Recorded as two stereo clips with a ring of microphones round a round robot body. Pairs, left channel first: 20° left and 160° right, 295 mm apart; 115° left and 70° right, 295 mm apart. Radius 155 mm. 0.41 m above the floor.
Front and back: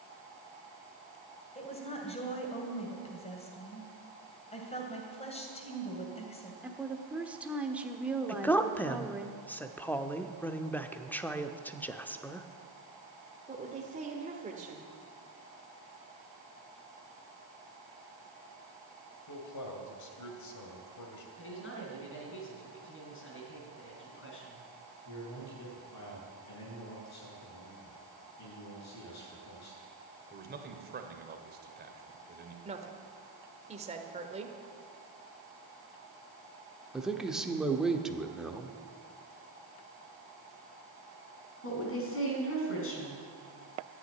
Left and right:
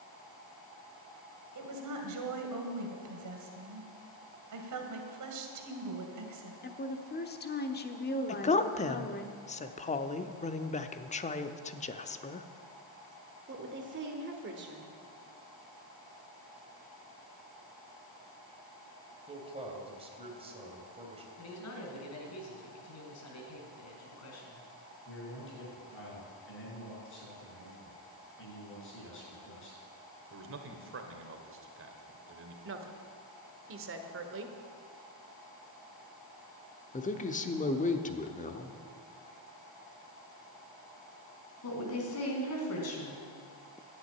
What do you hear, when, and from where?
1.6 s a woman speaking: 45° right, 2.5 m
6.6 s a woman speaking: 120° left, 1.2 m
8.3 s a woman speaking: 100° left, 0.8 m
13.5 s a woman speaking: 100° right, 1.5 m
19.3 s a man speaking: 5° left, 2.5 m
21.4 s a man speaking: 75° left, 3.5 m
25.1 s a man speaking: 60° left, 7 m
30.3 s a man speaking: 105° right, 1.9 m
32.6 s a woman speaking: 95° right, 1.4 m
36.9 s a man speaking: 115° left, 1.1 m
41.6 s a woman speaking: 70° left, 4.5 m